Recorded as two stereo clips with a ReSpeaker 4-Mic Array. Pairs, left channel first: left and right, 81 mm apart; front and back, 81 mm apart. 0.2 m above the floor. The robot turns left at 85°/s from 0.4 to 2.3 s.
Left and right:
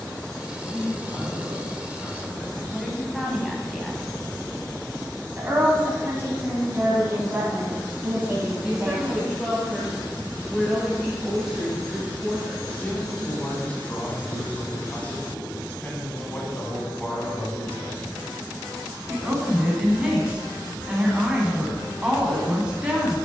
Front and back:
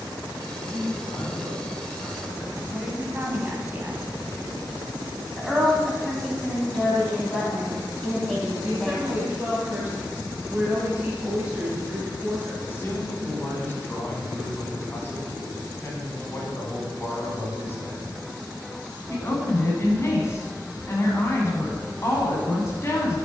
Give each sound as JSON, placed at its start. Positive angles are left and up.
{"t": 0.6, "sound": "a man speaking", "azimuth_deg": 30, "distance_m": 1.8}
{"t": 2.7, "sound": "a woman speaking", "azimuth_deg": -175, "distance_m": 1.0}
{"t": 5.4, "sound": "a woman speaking", "azimuth_deg": -75, "distance_m": 1.1}
{"t": 8.6, "sound": "a woman speaking", "azimuth_deg": -160, "distance_m": 1.1}
{"t": 12.7, "sound": "a man speaking", "azimuth_deg": 35, "distance_m": 1.4}
{"t": 19.1, "sound": "a woman speaking", "azimuth_deg": -20, "distance_m": 1.4}